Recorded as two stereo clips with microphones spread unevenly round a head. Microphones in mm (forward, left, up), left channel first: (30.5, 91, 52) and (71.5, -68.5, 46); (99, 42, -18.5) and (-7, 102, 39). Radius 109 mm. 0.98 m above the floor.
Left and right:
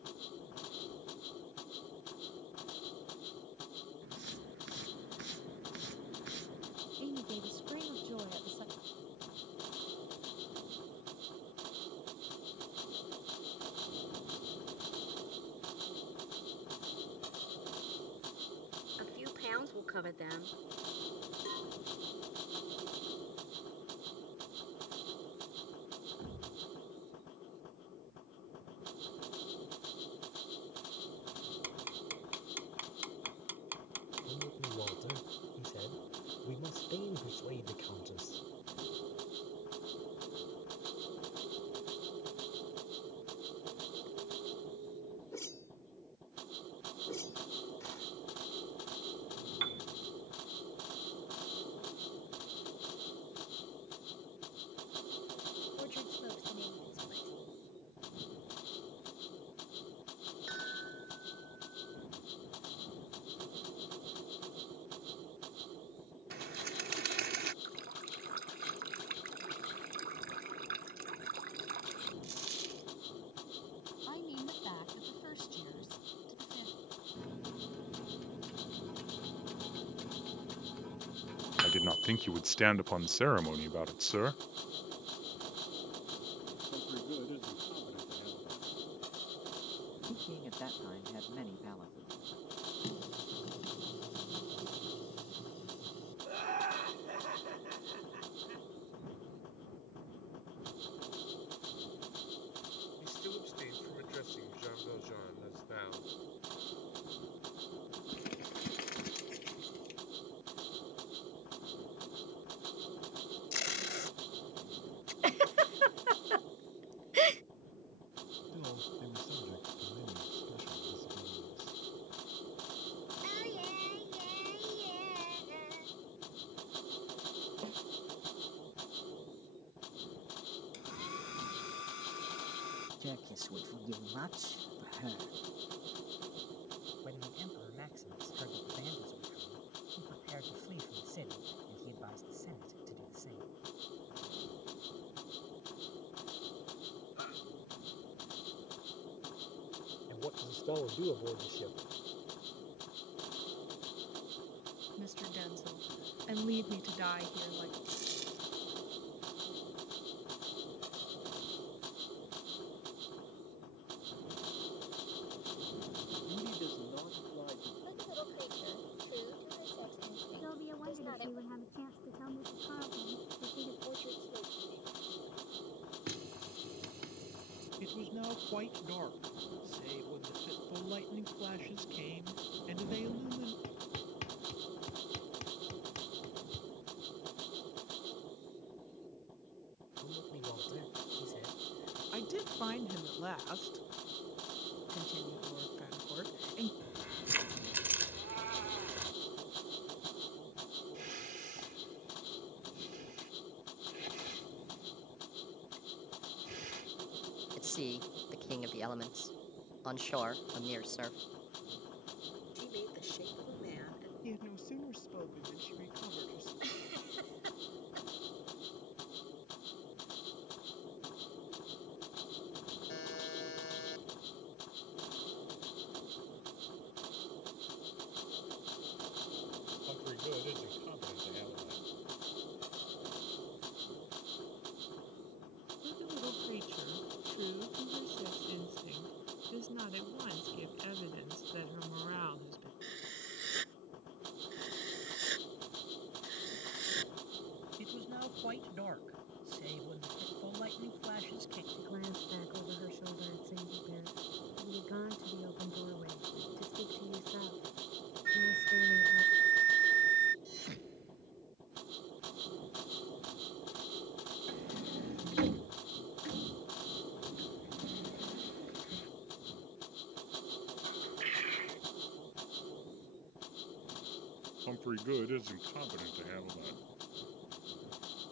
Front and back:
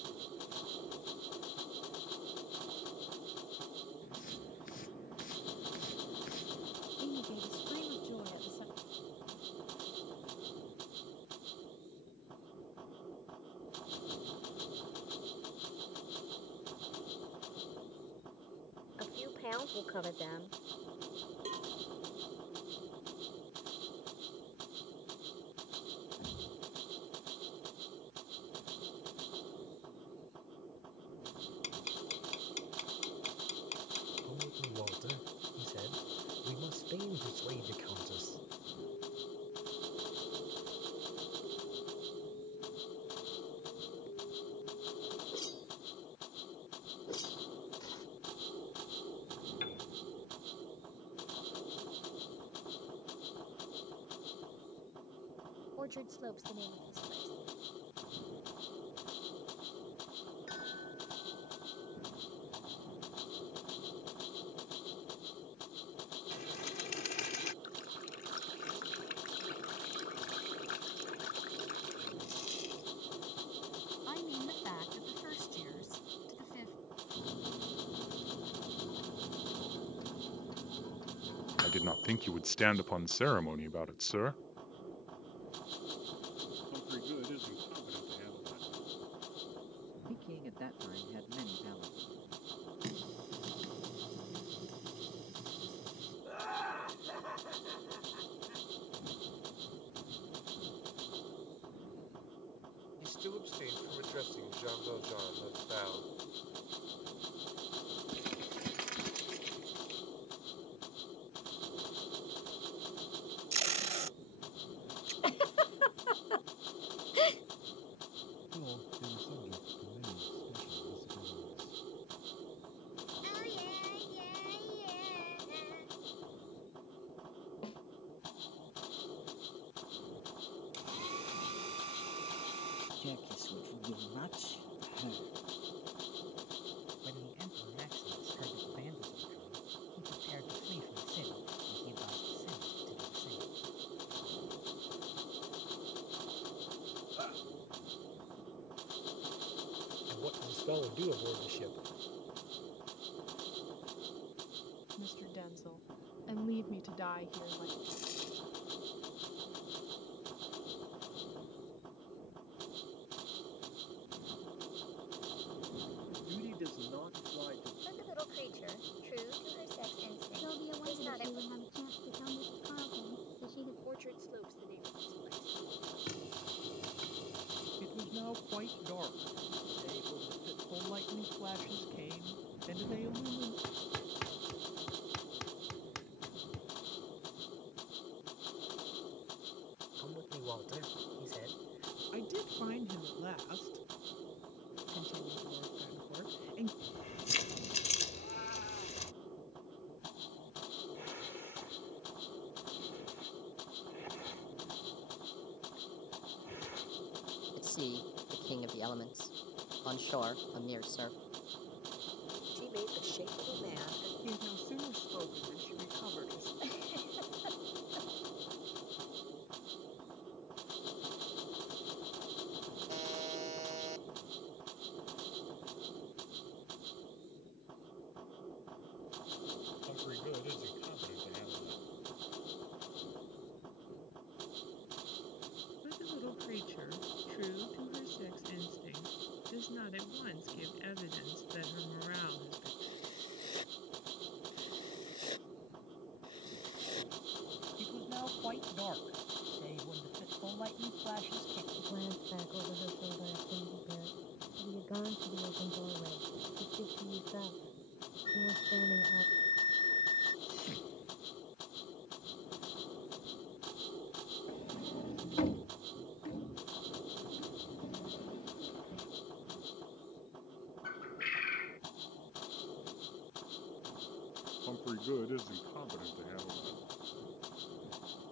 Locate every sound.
4.0 s footsteps: 75° right; by 6.8 s 70° right
7.0 s a woman speaking: 20° right
19.0 s a woman speaking: 110° right
21.4 s a cowbell: 130° left
26.2 s a thud: 80° right
31.6 s ticking: 5° left
34.2 s a man speaking: 160° left
38.8 s an alarm: 55° right
45.3 s a whoosh: 30° left
49.6 s a piano: 90° right
55.8 s a woman speaking: 80° left
60.5 s a chime: 80° right
66.3 s a bird: 60° right
67.6 s a running tap: 45° right
72.2 s a dropped coin: 90° right
74.1 s a woman speaking: 40° left
77.2 s a microwave: 10° left
81.6 s a man speaking: 5° left
86.7 s a man speaking: 170° left
90.1 s a man speaking: 170° right
92.8 s a running tap: 165° left
96.2 s laughter: 105° right
103.0 s a man speaking: 100° left
108.1 s crumpling: 135° left
113.5 s tape being pulled: 150° left
115.2 s a giggle: 40° right
118.5 s a man speaking: 80° right
123.2 s singing: 35° right
127.6 s a snare drum: 20° right
130.7 s a hair dryer: 120° left
133.0 s a man speaking: 10° right
137.0 s a man speaking: 150° right
147.2 s a shout: 110° left
150.1 s a man speaking: 175° left
155.0 s a woman speaking: 80° right
157.8 s a dropped coin: 65° right
166.3 s a man speaking: 150° left
167.8 s a woman speaking: 40° left
170.4 s a woman speaking: 30° left
173.8 s a woman speaking: 165° left
176.1 s a running tap: 50° right
177.8 s a man speaking: 115° right
183.6 s hammering: 60° left
190.0 s a man speaking: 70° left
192.1 s a woman speaking: 165° right
196.8 s keys jangling: 5° left
198.1 s a cat meowing: 60° right
200.9 s a whoosh: 125° right
207.6 s a man speaking: 15° left
212.6 s a woman speaking: 90° left
214.2 s a woman speaking: 70° left
216.6 s a giggle: 105° right
222.9 s a buzzer: 140° left
229.9 s a man speaking: 30° right
235.8 s a woman speaking: 25° right
242.8 s writing: 100° right
247.8 s a man speaking: 120° right
251.7 s a woman speaking: 110° right
258.2 s a flute: 60° right
260.4 s a thud: 55° right
264.5 s a sliding door: 75° right
270.8 s a bird: 30° right
274.7 s a man speaking: 75° right